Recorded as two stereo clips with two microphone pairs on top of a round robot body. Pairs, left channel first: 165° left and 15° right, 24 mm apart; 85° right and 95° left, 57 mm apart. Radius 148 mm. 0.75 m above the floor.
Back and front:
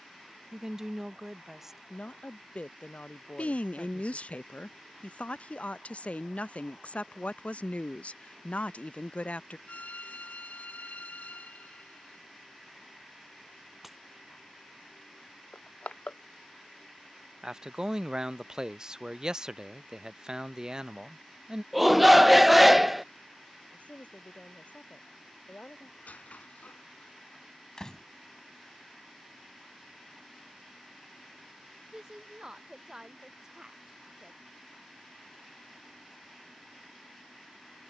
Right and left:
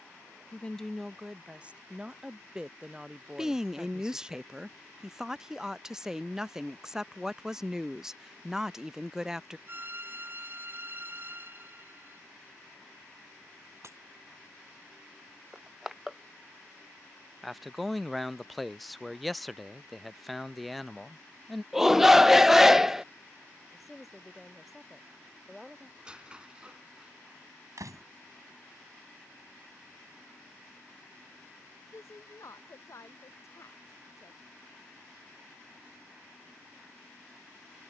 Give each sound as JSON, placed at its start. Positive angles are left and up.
{"t": 0.5, "sound": "a woman speaking", "azimuth_deg": -10}
{"t": 1.9, "sound": "a woman speaking", "azimuth_deg": 150}
{"t": 3.4, "sound": "a woman speaking", "azimuth_deg": 155}
{"t": 9.7, "sound": "a violin", "azimuth_deg": 145}
{"t": 13.8, "sound": "breaking glass", "azimuth_deg": 65}
{"t": 15.5, "sound": "crushing", "azimuth_deg": -170}
{"t": 17.4, "sound": "a man speaking", "azimuth_deg": 25}
{"t": 21.7, "sound": "a shout", "azimuth_deg": 55}
{"t": 23.7, "sound": "a woman speaking", "azimuth_deg": -175}
{"t": 26.0, "sound": "a squeak", "azimuth_deg": 175}
{"t": 27.8, "sound": "a door slam", "azimuth_deg": 100}
{"t": 31.9, "sound": "a woman speaking", "azimuth_deg": -65}